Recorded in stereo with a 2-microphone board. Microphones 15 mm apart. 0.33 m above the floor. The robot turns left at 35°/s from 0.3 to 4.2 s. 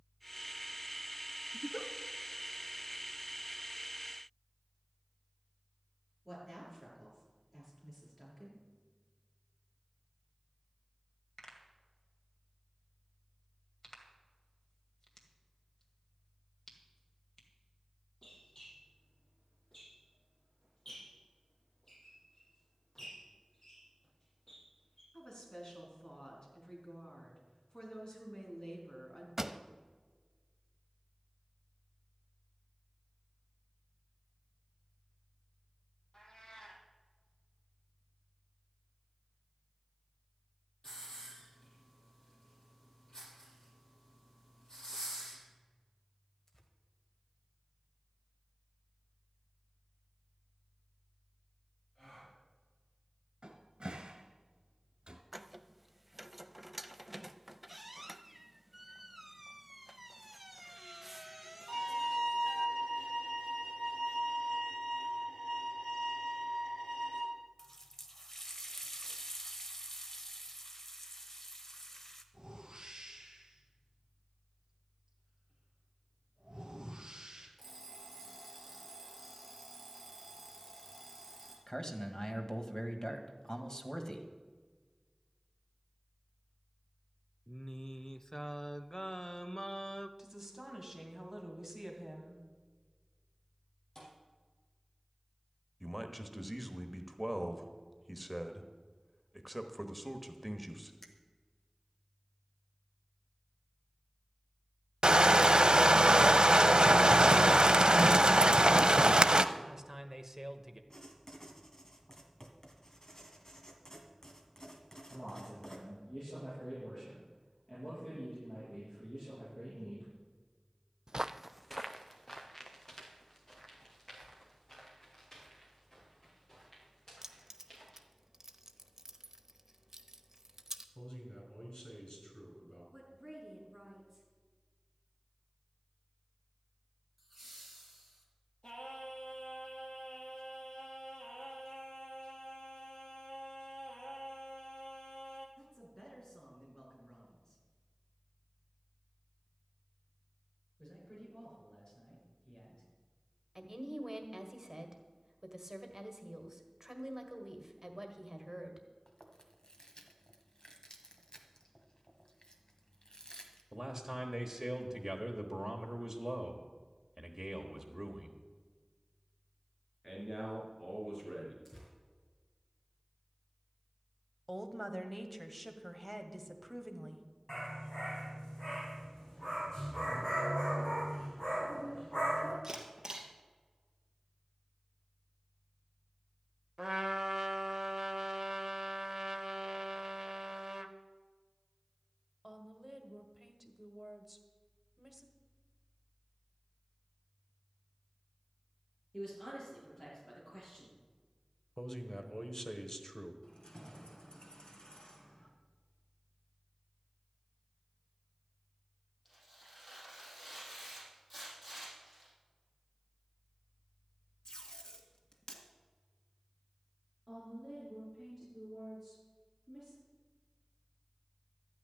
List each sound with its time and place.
1.5 s a giggle: 25° right (ahead or behind), 1.4 m; by 1.9 s 15° right (ahead or behind), 1.4 m
6.2 s a woman speaking: 10° left (ahead or behind), 7 m
11.4 s a pop: 45° left (ahead or behind), 2.0 m
18.2 s a squeak: 30° left (ahead or behind), 7 m
25.1 s a woman speaking: 55° left (ahead or behind), 3.5 m
29.4 s a pop: 15° right (ahead or behind), 0.6 m
36.1 s a cat meowing: 50° left (ahead or behind), 2.5 m
40.8 s a hiss: 40° left (ahead or behind), 7.5 m
46.5 s tearing paper: 30° left (ahead or behind), 1.7 m
52.0 s a gasp: 35° left (ahead or behind), 7.5 m
53.4 s a cupboard door: 80° right, 1.6 m
55.3 s a squeak: 5° right (ahead or behind), 0.5 m
61.7 s a violin: 30° left (ahead or behind), 5.5 m
67.6 s a running tap: 30° left (ahead or behind), 1.0 m
72.3 s a whoosh: 45° right (ahead or behind), 2 m
77.6 s an alarm clock: 10° left (ahead or behind), 3 m
81.7 s a man speaking: 50° left (ahead or behind), 1.4 m
87.5 s singing: 40° left (ahead or behind), 0.5 m
90.2 s a woman speaking: 15° right (ahead or behind), 2.5 m
94.0 s a thud: 30° left (ahead or behind), 3.5 m
95.8 s a man speaking: 5° left (ahead or behind), 1.1 m
101.0 s a finger snap: 30° left (ahead or behind), 1.2 m
105.0 s crushing: 65° right (ahead or behind), 0.5 m
109.5 s a man speaking: 25° right (ahead or behind), 0.9 m
110.9 s writing: 40° left (ahead or behind), 1.8 m
115.1 s a man speaking: 35° left (ahead or behind), 7 m
121.1 s footsteps: 55° right (ahead or behind), 0.5 m; by 128.0 s 30° left (ahead or behind), 10 m
127.2 s keys jangling: 25° right (ahead or behind), 0.8 m
130.9 s a man speaking: 55° left (ahead or behind), 5 m
132.9 s a woman speaking: 5° right (ahead or behind), 4.5 m
137.2 s laughter: 5° left (ahead or behind), 3.5 m
138.6 s singing: 75° left (ahead or behind), 2 m
145.6 s a man speaking: 40° left (ahead or behind), 5 m
150.8 s a man speaking: 50° left (ahead or behind), 6 m
153.6 s a woman speaking: 25° right (ahead or behind), 1.6 m
159.1 s chewing: 55° left (ahead or behind), 1.5 m
163.7 s a man speaking: 20° right (ahead or behind), 1.1 m
170.0 s a man speaking: 20° left (ahead or behind), 4.5 m
171.7 s tearing paper: 20° left (ahead or behind), 5.5 m
174.5 s a woman speaking: 10° left (ahead or behind), 1.4 m
177.5 s a dog barking: 55° left (ahead or behind), 5.5 m
182.6 s a camera shutter: 40° right (ahead or behind), 2.5 m
186.8 s a trumpet: 25° right (ahead or behind), 0.7 m
192.4 s a woman speaking: 5° right (ahead or behind), 1.4 m
199.1 s a man speaking: 35° left (ahead or behind), 5.5 m
201.8 s a man speaking: 35° left (ahead or behind), 1.3 m
203.4 s keys jangling: 70° left (ahead or behind), 2.5 m
209.2 s tearing paper: 10° left (ahead or behind), 6 m
214.4 s tape being pulled: 55° left (ahead or behind), 1.9 m
217.3 s a woman speaking: centre (ahead or behind), 5 m